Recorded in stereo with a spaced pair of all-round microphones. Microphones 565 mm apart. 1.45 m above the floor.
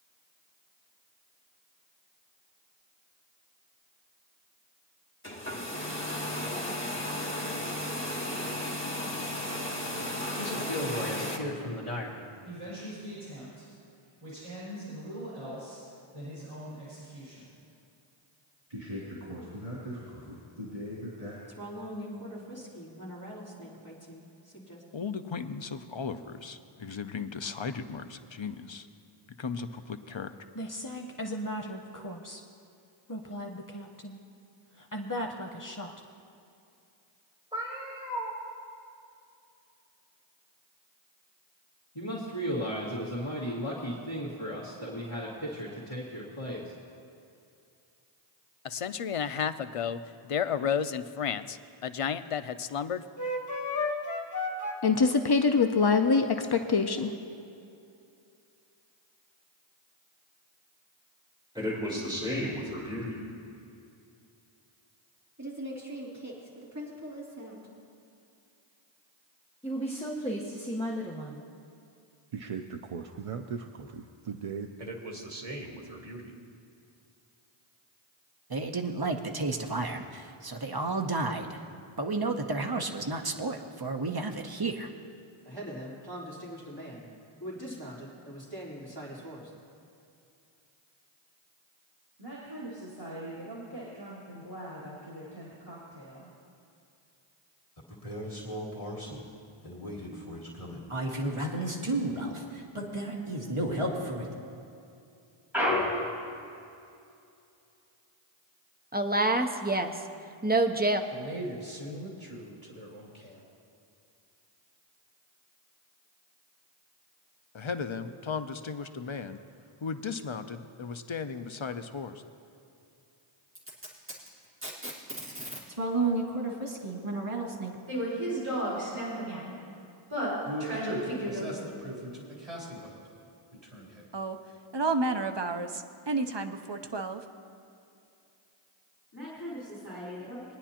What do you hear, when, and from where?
5.2 s a hair dryer: 20° left (ahead or behind), 1.2 m
10.4 s a man speaking: 70° left (ahead or behind), 1.5 m
12.4 s a man speaking: 75° right (ahead or behind), 5 m
18.7 s a man speaking: 85° right, 3 m
21.5 s a woman speaking: 25° left (ahead or behind), 3 m
24.9 s a man speaking: 50° left (ahead or behind), 0.6 m
30.6 s a woman speaking: 35° left (ahead or behind), 0.7 m
37.5 s a cat meowing: 10° right (ahead or behind), 2.5 m
42.0 s a man speaking: 50° left (ahead or behind), 2 m
48.6 s a man speaking: 65° left (ahead or behind), 0.5 m
53.2 s a flute: 30° left (ahead or behind), 1.1 m
54.8 s a woman speaking: 45° left (ahead or behind), 0.5 m
61.5 s a man speaking: 5° right (ahead or behind), 4.5 m
65.4 s a woman speaking: 25° right (ahead or behind), 3 m
69.6 s a woman speaking: 10° left (ahead or behind), 1.1 m
72.3 s a man speaking: 70° right (ahead or behind), 0.6 m
74.8 s a man speaking: 75° right (ahead or behind), 1.6 m
78.5 s a man speaking: 40° right (ahead or behind), 0.8 m
85.5 s a man speaking: 20° left (ahead or behind), 3.5 m
92.2 s a woman speaking: 70° right (ahead or behind), 2.5 m
97.8 s a man speaking: 75° left (ahead or behind), 2 m
100.9 s a man speaking: 55° right (ahead or behind), 1.9 m
105.5 s a clunk: 5° right (ahead or behind), 3 m
108.9 s a woman speaking: 15° right (ahead or behind), 0.6 m
111.1 s a man speaking: 80° right, 2.5 m
117.5 s a man speaking: 55° left (ahead or behind), 0.6 m
123.5 s tape being pulled: 20° right (ahead or behind), 1.9 m
125.7 s a woman speaking: 80° right, 2 m
127.9 s a woman speaking: 50° right (ahead or behind), 5 m
130.4 s a man speaking: 80° right, 3.5 m
134.1 s a woman speaking: 45° right (ahead or behind), 0.7 m
139.1 s a woman speaking: 30° left (ahead or behind), 4 m